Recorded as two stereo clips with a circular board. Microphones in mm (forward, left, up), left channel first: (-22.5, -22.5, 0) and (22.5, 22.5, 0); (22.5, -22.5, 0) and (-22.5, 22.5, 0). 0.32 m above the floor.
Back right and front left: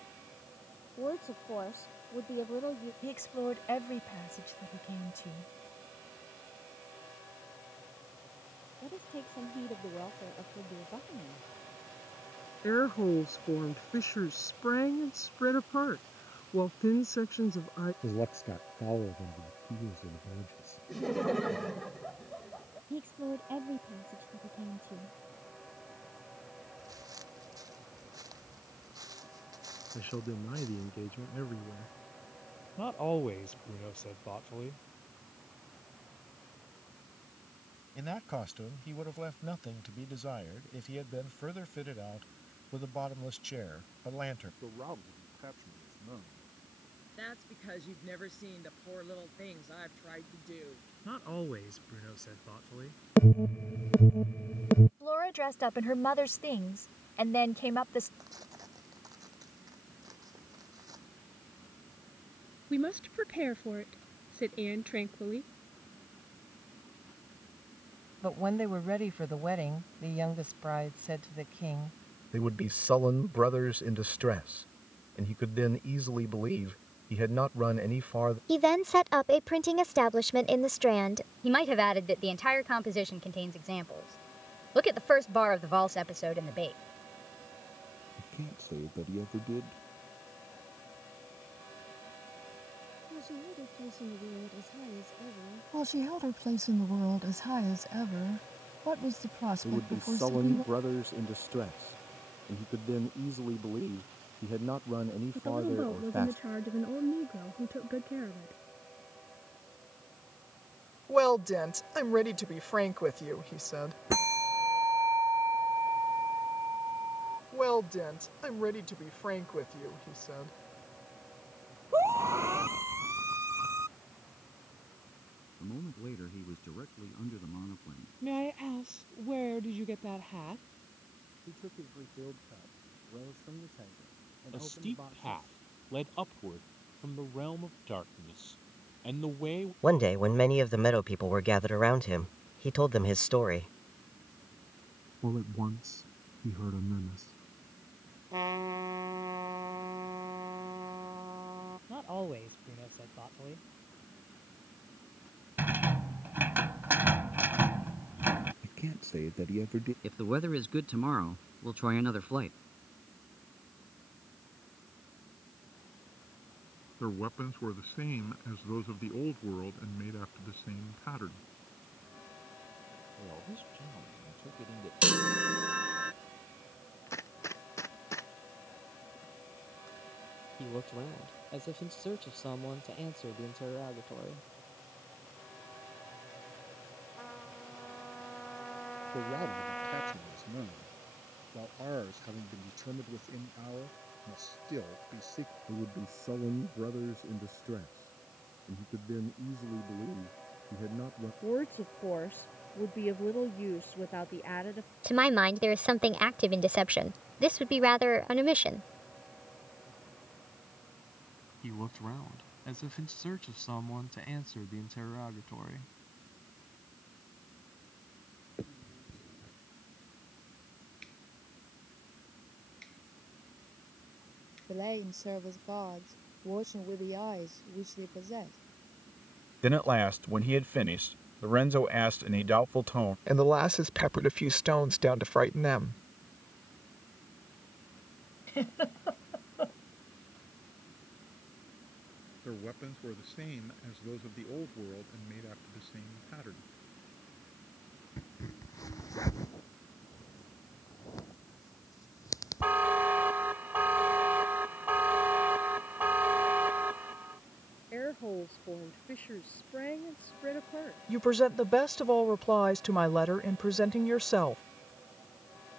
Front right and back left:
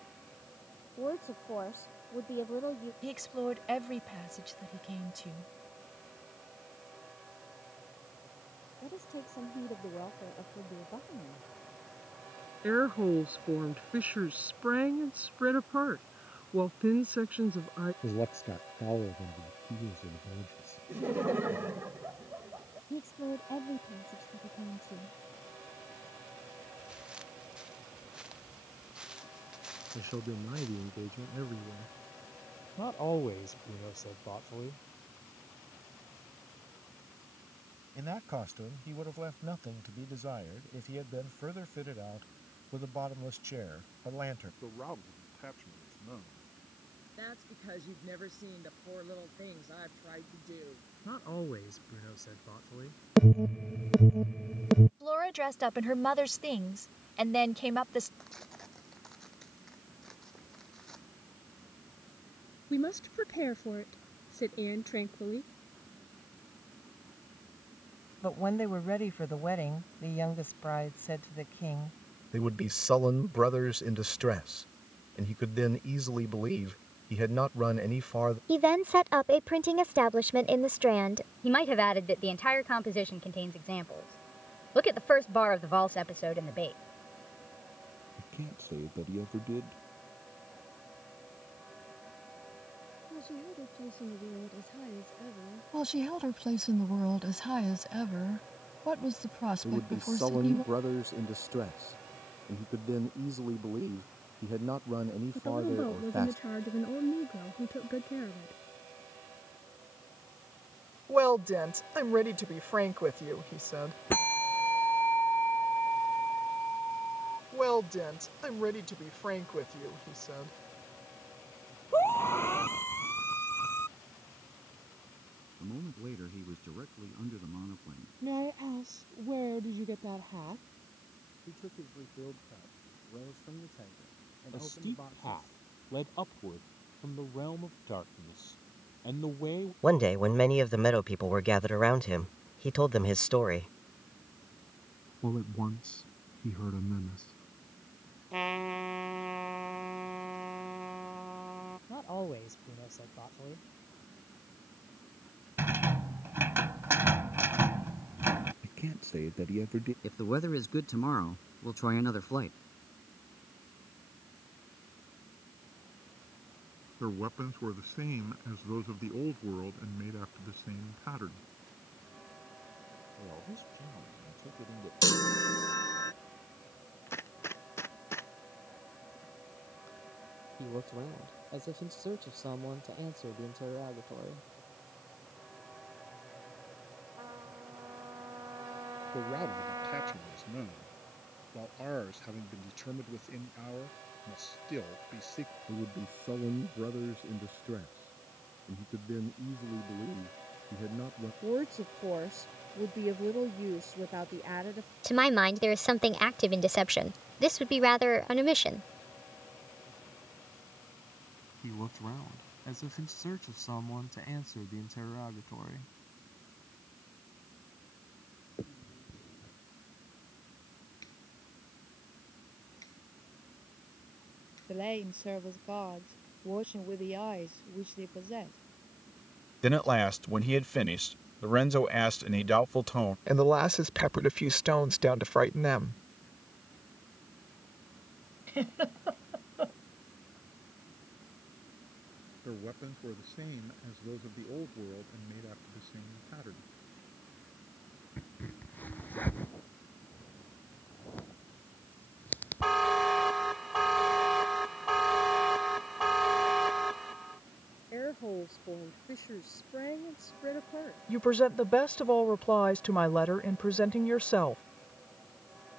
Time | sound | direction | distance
1.0 | a woman speaking | 95° right | ?
3.0 | a woman speaking | 135° right | ?
8.8 | a woman speaking | 70° right | ?
12.6 | a woman speaking | 160° right | ?
18.0 | a man speaking | 90° right | ?
20.9 | laughter | 140° left | ?
22.9 | a woman speaking | 10° right | ?
26.8 | footsteps | 60° left | ?
29.9 | a man speaking | 165° left | ?
32.8 | a man speaking | 60° right | ?
38.0 | a man speaking | 130° left | ?
44.6 | a man speaking | 35° left | ?
47.2 | a woman speaking | 140° left | ?
51.0 | a man speaking | 55° right | ?
53.2 | an alarm | 120° right | ?
55.0 | a woman speaking | 135° right | ?
58.2 | tearing paper | 35° left | ?
62.7 | a woman speaking | 25° right | ?
68.2 | a woman speaking | 10° right | ?
72.3 | a man speaking | 65° left | ?
78.5 | a woman speaking | 135° left | ?
81.4 | a woman speaking | 35° right | ?
88.2 | a man speaking | 85° left | ?
93.1 | a woman speaking | 25° left | ?
95.7 | a woman speaking | 55° left | ?
99.6 | a man speaking | 95° left | ?
105.3 | a woman speaking | straight ahead | ?
111.1 | a woman speaking | 130° left | ?
114.1 | a bell | 10° left | ?
117.5 | a woman speaking | 105° right | ?
121.9 | a scream | 5° left | ?
125.6 | a man speaking | straight behind | ?
128.2 | a woman speaking | 125° left | ?
131.5 | a man speaking | 5° right | ?
134.5 | a man speaking | 50° right | ?
139.8 | a man speaking | 90° right | ?
145.2 | a man speaking | 25° left | ?
148.3 | a trumpet | 50° left | ?
151.9 | a man speaking | 15° right | ?
155.6 | a rattle | 90° left | ?
158.6 | a man speaking | 85° left | ?
160.0 | a man speaking | 20° right | ?
167.0 | a man speaking | 170° left | ?
173.2 | a man speaking | 105° left | ?
175.0 | a chime | 25° right | ?
177.1 | a gunshot | 95° right | ?
180.6 | a man speaking | 145° left | ?
187.2 | a trumpet | 145° left | ?
189.1 | a man speaking | 45° left | ?
195.7 | a man speaking | 75° left | ?
201.4 | a woman speaking | 165° left | ?
205.0 | a woman speaking | 45° left | ?
211.6 | a man speaking | 65° right | ?
218.6 | a finger snap | 55° right | ?
224.7 | a woman speaking | 65° left | ?
229.6 | a man speaking | 35° left | ?
233.3 | a woman speaking | 75° left | ?
238.5 | a giggle | 175° right | ?
242.4 | a man speaking | 130° left | ?
248.2 | a crack | 110° right | ?
252.6 | a buzzer | 40° left | ?
257.9 | a woman speaking | 70° right | ?
261.1 | a woman speaking | 55° right | ?